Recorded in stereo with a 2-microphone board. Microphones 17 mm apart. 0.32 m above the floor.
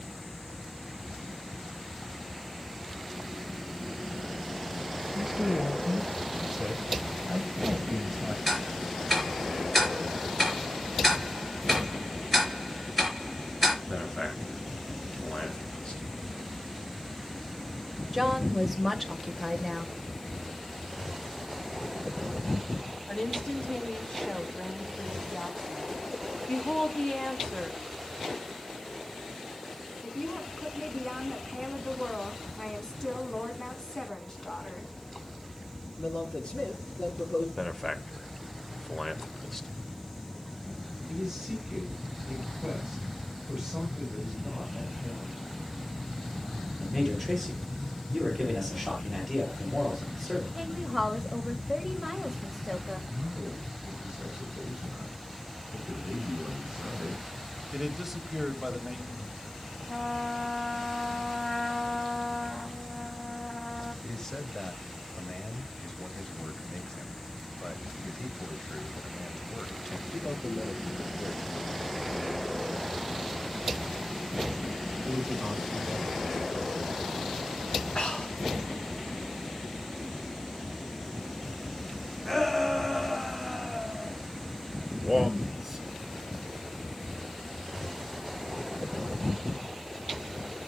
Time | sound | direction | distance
5.2 | a man speaking | 10° right (ahead or behind) | 1.3 m
8.5 | ticking | 5° left (ahead or behind) | 4.5 m
13.9 | a man speaking | 55° left (ahead or behind) | 3.5 m
18.1 | a woman speaking | centre (ahead or behind) | 1.6 m
23.1 | a woman speaking | 55° left (ahead or behind) | 2.5 m
30.0 | a woman speaking | 25° left (ahead or behind) | 3 m
36.0 | a man speaking | 75° left (ahead or behind) | 5 m
37.6 | a man speaking | 20° left (ahead or behind) | 0.9 m
41.1 | a man speaking | 20° right (ahead or behind) | 9.5 m
46.8 | a man speaking | 10° left (ahead or behind) | 8.5 m
50.5 | a woman speaking | 10° right (ahead or behind) | 1.4 m
53.1 | a man speaking | 35° right (ahead or behind) | 3.5 m
57.7 | a man speaking | 10° right (ahead or behind) | 1.6 m
59.9 | a trumpet | 15° left (ahead or behind) | 1.4 m
64.0 | a man speaking | 30° left (ahead or behind) | 1.2 m
70.1 | a man speaking | 80° left | 3.5 m
75.0 | a man speaking | 5° left (ahead or behind) | 1.6 m
78.0 | breathing | 55° left (ahead or behind) | 3.5 m
82.2 | a shout | 5° left (ahead or behind) | 2.5 m
85.0 | a man speaking | 15° right (ahead or behind) | 1.2 m